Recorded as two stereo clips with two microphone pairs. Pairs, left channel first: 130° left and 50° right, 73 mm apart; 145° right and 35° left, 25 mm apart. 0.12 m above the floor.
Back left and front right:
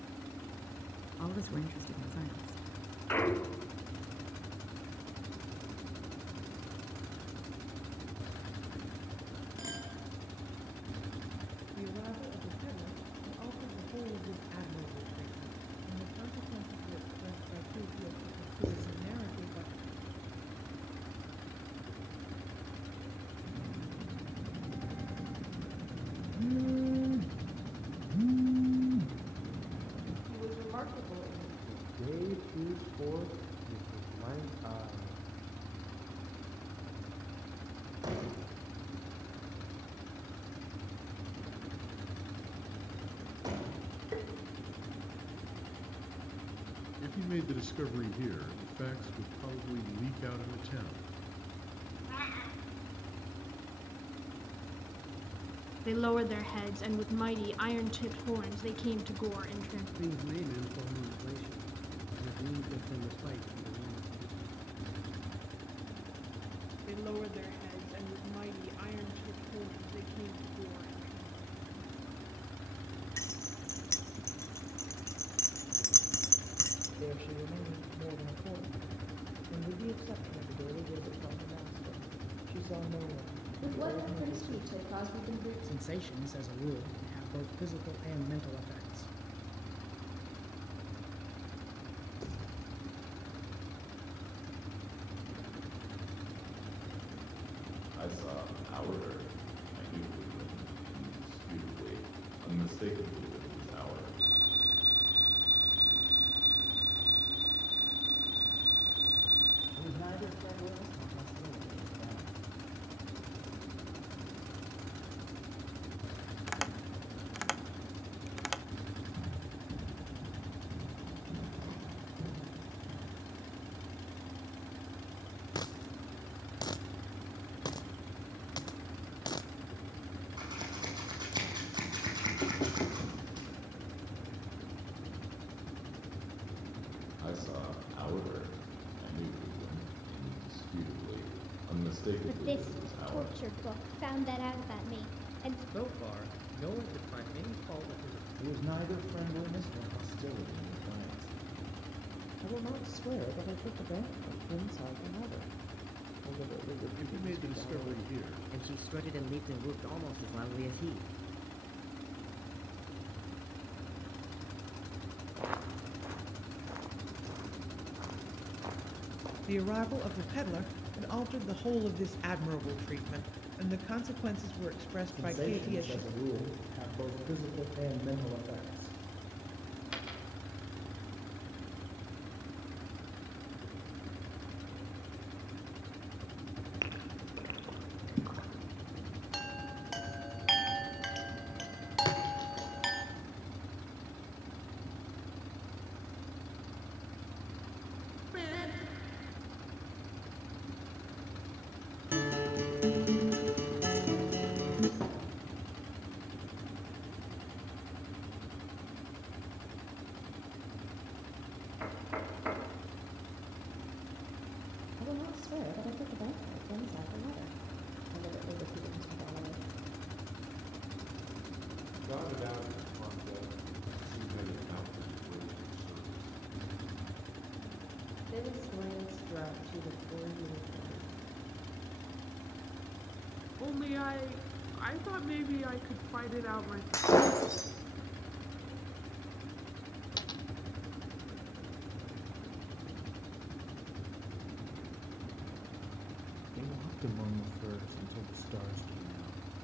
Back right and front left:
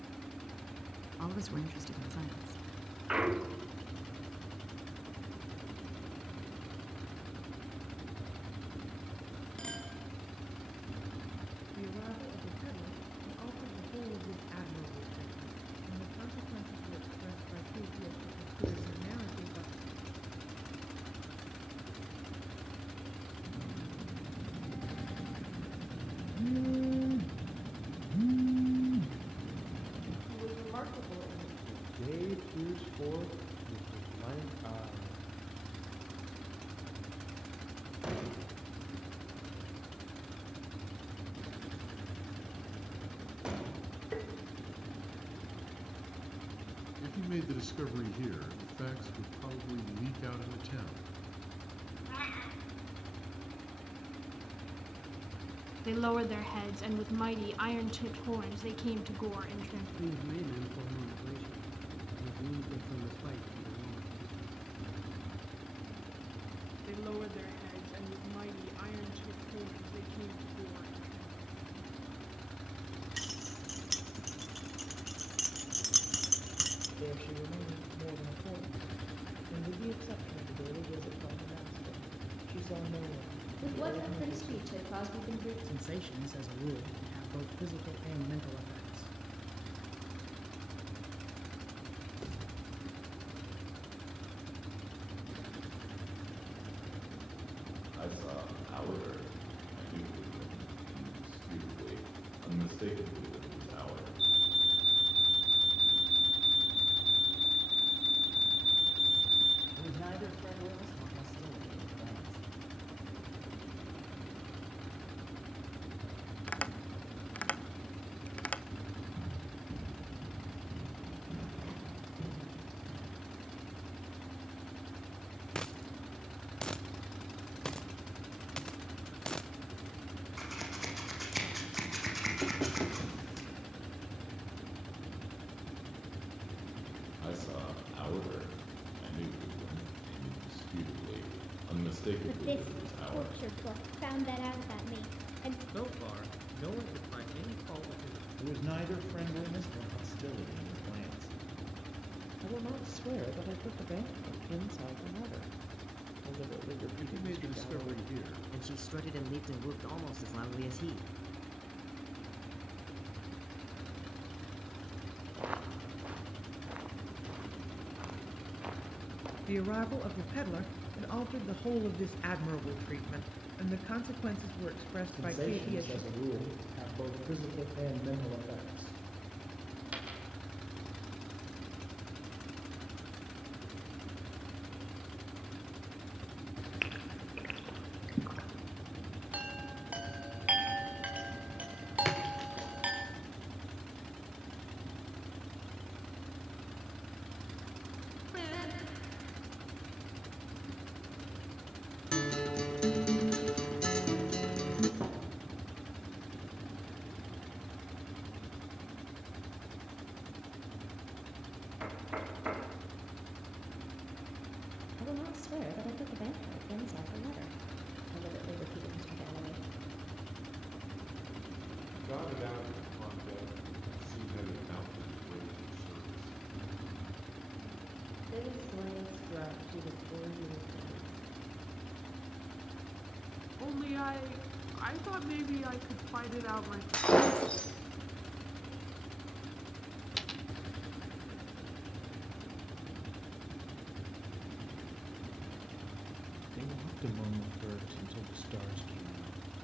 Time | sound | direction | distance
1.2 | a woman speaking | 110° left | 1.5 m
3.1 | a clunk | 80° left | 0.7 m
9.6 | a clink | 90° right | 4.5 m
11.8 | a woman speaking | 100° right | 2 m
18.6 | writing | 95° right | 2.5 m
23.4 | a phone buzzing | 115° right | 1.5 m
30.3 | a woman speaking | 110° right | 5.5 m
31.7 | a man speaking | 95° right | 3 m
38.0 | a door slam | 25° right | 6 m
44.1 | tapping | 95° right | 4.5 m
47.0 | a man speaking | straight behind | 1.7 m
52.1 | a cat meowing | 165° right | 4.5 m
55.9 | a woman speaking | 60° left | 1.1 m
60.0 | a man speaking | 120° right | 1.4 m
66.9 | a woman speaking | 10° left | 1.7 m
73.2 | keys jangling | 110° left | 1.1 m
77.0 | a woman speaking | 115° right | 3.5 m
83.6 | a woman speaking | 55° right | 6.5 m
85.6 | a man speaking | 50° left | 1.4 m
92.2 | a pop | 95° left | 1.9 m
98.0 | a man speaking | 25° left | 8.5 m
104.2 | a fire alarm | 65° right | 6.5 m
109.8 | a man speaking | 130° left | 7 m
116.5 | tapping | 140° right | 0.6 m
119.2 | running footsteps | 25° right | 8 m
125.5 | a dropped coin | 155° left | 0.9 m
130.4 | scissors | 55° right | 6 m
132.4 | knocking | 145° left | 2.5 m
137.2 | a man speaking | 50° right | 4.5 m
142.3 | a woman speaking | 150° right | 3 m
145.7 | a man speaking | 170° right | 2 m
148.4 | a man speaking | 50° right | 3.5 m
152.4 | a woman speaking | 95° left | 3 m
157.0 | a man speaking | 115° right | 2.5 m
158.5 | a man speaking | 105° right | 1.4 m
165.4 | footsteps | 15° left | 3 m
169.5 | a woman speaking | 140° right | 2.0 m
175.1 | a man speaking | 15° left | 5.5 m
179.9 | a dropped coin | 25° left | 3.5 m
186.8 | a gasp | 55° right | 2 m
189.3 | a chime | 40° left | 4.5 m
192.1 | a splash | 115° left | 4 m
198.3 | singing | 120° right | 1.4 m
202.1 | a guitar | 105° right | 2 m
205.0 | a thud | 40° left | 8.5 m
211.8 | knocking | 15° left | 5.5 m
215.0 | a woman speaking | 40° right | 3.5 m
221.9 | a man speaking | 75° right | 8 m
228.3 | a woman speaking | 40° left | 9 m
233.6 | a woman speaking | 45° left | 1.3 m
236.9 | breaking glass | straight behind | 4 m
240.2 | a dropped coin | 125° left | 1.1 m
246.6 | a man speaking | straight ahead | 3 m